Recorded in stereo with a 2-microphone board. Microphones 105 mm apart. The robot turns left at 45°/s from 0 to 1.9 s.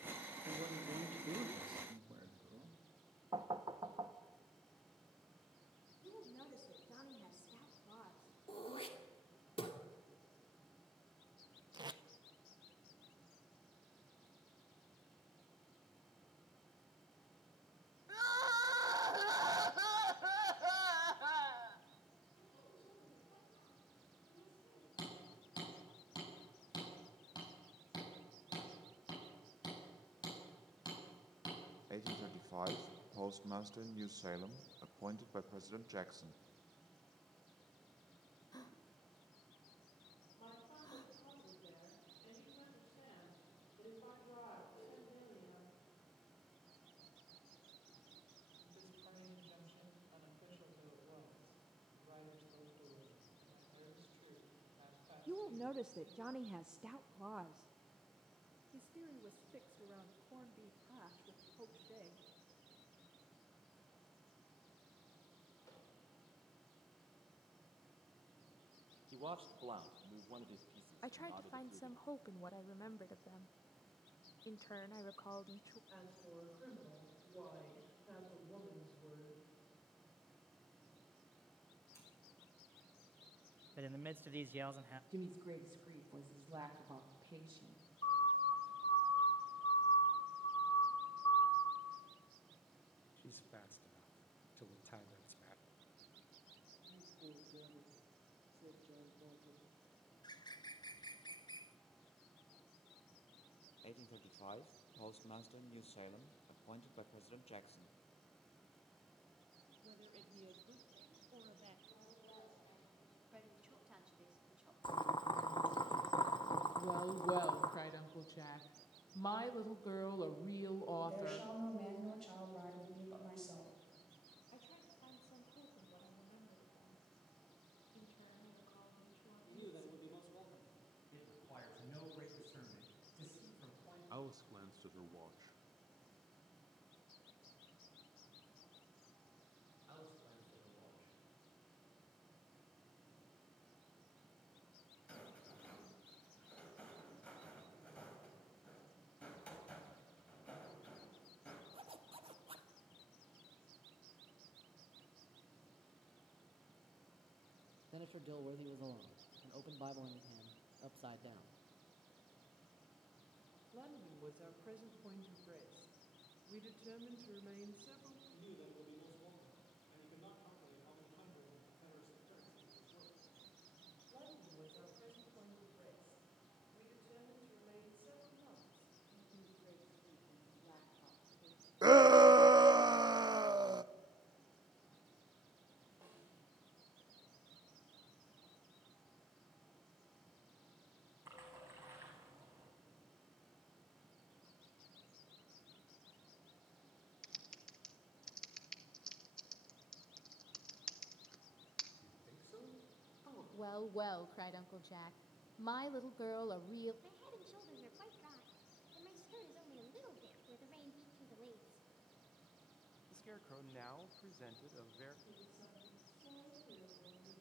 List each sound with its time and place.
0.5 s a man speaking: 75° right, 2.5 m; by 2.8 s 140° right, 2.5 m
3.3 s knocking: 50° right (ahead or behind), 1.5 m
6.0 s a woman speaking: 20° left (ahead or behind), 3 m
8.5 s throat clearing: 60° left (ahead or behind), 2 m
11.7 s tape being pulled: 45° right (ahead or behind), 0.8 m
18.1 s crying: 35° right (ahead or behind), 0.8 m
22.3 s a woman speaking: 55° left (ahead or behind), 7 m
25.0 s hammering: 45° left (ahead or behind), 7.5 m
31.9 s a man speaking: 35° right (ahead or behind), 0.9 m
38.5 s a gasp: 40° left (ahead or behind), 1.6 m
40.4 s a woman speaking: 85° left, 5.5 m
44.7 s a whoosh: 60° left (ahead or behind), 6 m
48.6 s a woman speaking: 60° right (ahead or behind), 4 m
55.3 s a woman speaking: 5° right (ahead or behind), 0.6 m
58.7 s a woman speaking: 15° right (ahead or behind), 1.2 m
65.7 s a microwave: 30° left (ahead or behind), 5 m
69.1 s a man speaking: 60° right (ahead or behind), 1.4 m
71.0 s a woman speaking: 30° left (ahead or behind), 0.5 m
75.9 s a woman speaking: 5° left (ahead or behind), 7.5 m
81.9 s scissors: 25° left (ahead or behind), 9 m
83.8 s a man speaking: 20° right (ahead or behind), 0.6 m
85.1 s a woman speaking: 25° right (ahead or behind), 2.0 m
88.0 s a siren: 70° left (ahead or behind), 5.5 m; by 91.7 s 30° left (ahead or behind), 3 m
93.2 s a man speaking: 20° left (ahead or behind), 1.2 m
96.9 s a woman speaking: 70° right (ahead or behind), 2.5 m
100.1 s a bird: 45° left (ahead or behind), 0.6 m
103.8 s a man speaking: 75° left (ahead or behind), 0.9 m
109.8 s a woman speaking: 80° right, 1.7 m
111.8 s a woman speaking: 75° left (ahead or behind), 6 m
113.3 s a woman speaking: 10° right (ahead or behind), 3 m
114.8 s boiling: 50° left (ahead or behind), 1.2 m
116.8 s a woman speaking: 35° left (ahead or behind), 1.8 m
121.0 s a woman speaking: 5° left (ahead or behind), 7.5 m
124.5 s a woman speaking: 85° left, 3 m
129.5 s a man speaking: 45° left (ahead or behind), 3.5 m
131.1 s a man speaking: 25° left (ahead or behind), 8.5 m
134.1 s a man speaking: 35° right (ahead or behind), 0.8 m
139.9 s a man speaking: 25° right (ahead or behind), 6.5 m
145.1 s a rattle: 10° left (ahead or behind), 3.5 m
151.7 s a zipper: 60° right (ahead or behind), 1.4 m
157.9 s a man speaking: 60° right (ahead or behind), 1.0 m
163.7 s a woman speaking: 15° right (ahead or behind), 3 m
168.3 s a man speaking: 75° left (ahead or behind), 6 m
174.1 s a woman speaking: 20° right (ahead or behind), 7.5 m
179.3 s a woman speaking: 35° left (ahead or behind), 3 m
181.8 s a shout: 40° right (ahead or behind), 0.7 m
186.0 s a snare drum: 20° right (ahead or behind), 3 m
191.2 s a splash: 25° right (ahead or behind), 5 m
197.2 s typing on a keyboard: 5° left (ahead or behind), 1.2 m
202.0 s a man speaking: 20° left (ahead or behind), 4.5 m
203.5 s a woman speaking: 40° left (ahead or behind), 0.8 m
207.0 s a woman speaking: 10° right (ahead or behind), 2.5 m
213.1 s a man speaking: 10° left (ahead or behind), 1.0 m
215.2 s a woman speaking: 50° left (ahead or behind), 5 m